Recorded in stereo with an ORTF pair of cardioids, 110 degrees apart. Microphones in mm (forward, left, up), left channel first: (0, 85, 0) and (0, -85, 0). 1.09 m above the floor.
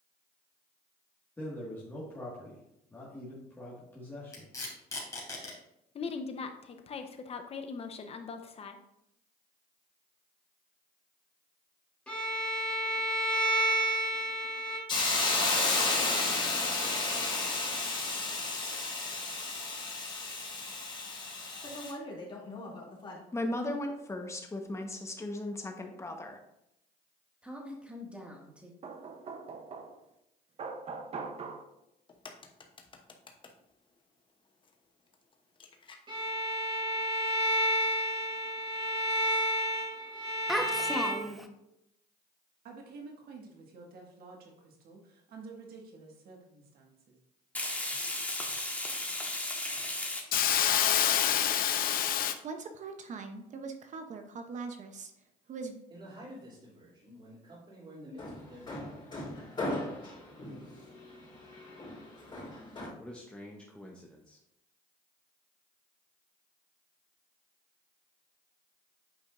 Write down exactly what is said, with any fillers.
Then there was no property, not even private possession. The meeting did not take place without great emotion on both sides. But no wonder they don't know about the flag. My mother went first with my sisters and second brother. Tom had come down to... I became acquainted with your deaf lodger, Crystal, under ridiculous circumstances. Once upon a time, there was a cobbler called Lazarus, who was... In the height of this diversion, when the company were in the midst of their... What a strange coincidence.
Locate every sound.
1.4 s a man speaking: 10° left, 1.8 m
4.3 s tape being pulled: 20° left, 2.5 m
6.0 s a woman speaking: 40° left, 0.9 m
12.1 s a violin: 5° left, 2.5 m
14.9 s a hiss: 30° left, 2.5 m
21.6 s a woman speaking: 30° left, 2.5 m
23.3 s a woman speaking: 15° left, 1.1 m
27.4 s a woman speaking: 5° right, 1.9 m
28.8 s knocking: 40° right, 0.8 m
32.1 s a crack: 30° left, 0.9 m
36.1 s a violin: 30° right, 3 m
40.5 s a child speaking: straight ahead, 0.9 m
42.6 s a woman speaking: 70° right, 1.7 m
47.5 s frying: 10° left, 1.2 m
50.3 s a hiss: 60° left, 0.6 m
52.4 s a woman speaking: 45° right, 0.8 m
55.9 s a man speaking: 35° right, 3 m
58.2 s hammering: 25° left, 3.5 m
63.0 s a man speaking: 5° left, 0.9 m